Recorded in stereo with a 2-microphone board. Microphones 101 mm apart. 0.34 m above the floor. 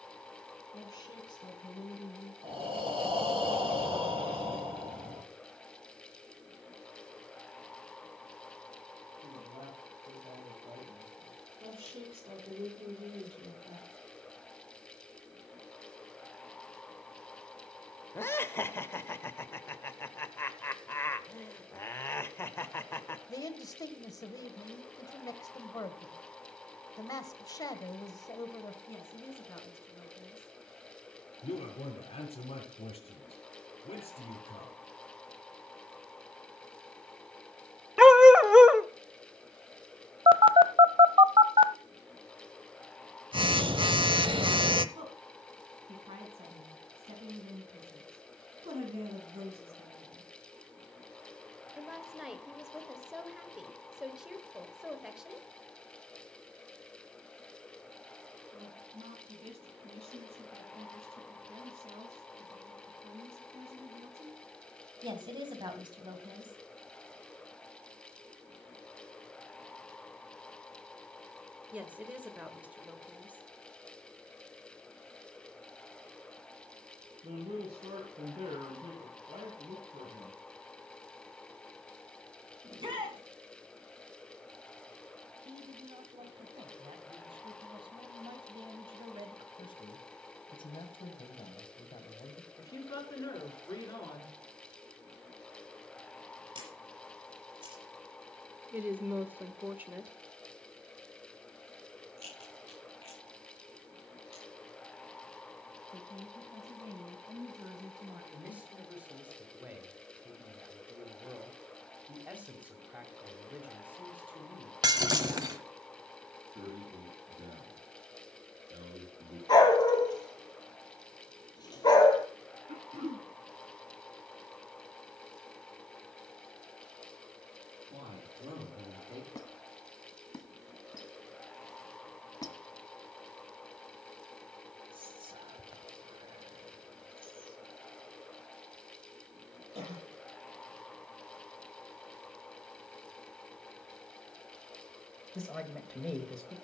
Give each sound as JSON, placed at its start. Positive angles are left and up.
{"t": 0.7, "sound": "a woman speaking", "side_deg": 35, "distance_m": 4.0}
{"t": 2.4, "sound": "breathing", "side_deg": -60, "distance_m": 2.0}
{"t": 9.2, "sound": "a man speaking", "side_deg": -80, "distance_m": 8.0}
{"t": 11.6, "sound": "a woman speaking", "side_deg": -60, "distance_m": 5.0}
{"t": 18.1, "sound": "laughter", "side_deg": 25, "distance_m": 0.9}
{"t": 23.3, "sound": "a man speaking", "side_deg": 35, "distance_m": 1.2}
{"t": 28.9, "sound": "a woman speaking", "side_deg": 20, "distance_m": 3.0}
{"t": 31.4, "sound": "a man speaking", "side_deg": 70, "distance_m": 3.0}
{"t": 38.0, "sound": "a dog barking", "side_deg": -5, "distance_m": 0.6}
{"t": 40.3, "sound": "a phone buzzing", "side_deg": -50, "distance_m": 0.6}
{"t": 45.0, "sound": "a woman speaking", "side_deg": -65, "distance_m": 3.5}
{"t": 51.8, "sound": "a woman speaking", "side_deg": -5, "distance_m": 1.2}
{"t": 58.5, "sound": "a woman speaking", "side_deg": -70, "distance_m": 3.0}
{"t": 65.0, "sound": "a woman speaking", "side_deg": -50, "distance_m": 2.5}
{"t": 71.7, "sound": "a woman speaking", "side_deg": -15, "distance_m": 1.3}
{"t": 77.2, "sound": "a man speaking", "side_deg": -70, "distance_m": 4.5}
{"t": 82.6, "sound": "a shout", "side_deg": -45, "distance_m": 4.0}
{"t": 85.5, "sound": "a man speaking", "side_deg": -55, "distance_m": 2.0}
{"t": 89.6, "sound": "a man speaking", "side_deg": 55, "distance_m": 2.0}
{"t": 92.6, "sound": "a woman speaking", "side_deg": 35, "distance_m": 5.0}
{"t": 96.5, "sound": "a camera shutter", "side_deg": -55, "distance_m": 5.5}
{"t": 98.7, "sound": "a woman speaking", "side_deg": -15, "distance_m": 0.8}
{"t": 102.2, "sound": "a crack", "side_deg": -70, "distance_m": 6.5}
{"t": 105.9, "sound": "a woman speaking", "side_deg": -35, "distance_m": 1.8}
{"t": 108.3, "sound": "a man speaking", "side_deg": -15, "distance_m": 2.0}
{"t": 114.8, "sound": "breaking glass", "side_deg": -40, "distance_m": 1.0}
{"t": 116.5, "sound": "a man speaking", "side_deg": -55, "distance_m": 3.5}
{"t": 119.5, "sound": "a dog barking", "side_deg": 40, "distance_m": 2.0}
{"t": 122.7, "sound": "throat clearing", "side_deg": -80, "distance_m": 1.8}
{"t": 127.9, "sound": "a man speaking", "side_deg": -70, "distance_m": 7.0}
{"t": 129.3, "sound": "a squeak", "side_deg": 35, "distance_m": 1.3}
{"t": 134.9, "sound": "whispering", "side_deg": -55, "distance_m": 1.5}
{"t": 139.8, "sound": "a cough", "side_deg": -75, "distance_m": 8.5}
{"t": 145.3, "sound": "a man speaking", "side_deg": 0, "distance_m": 1.5}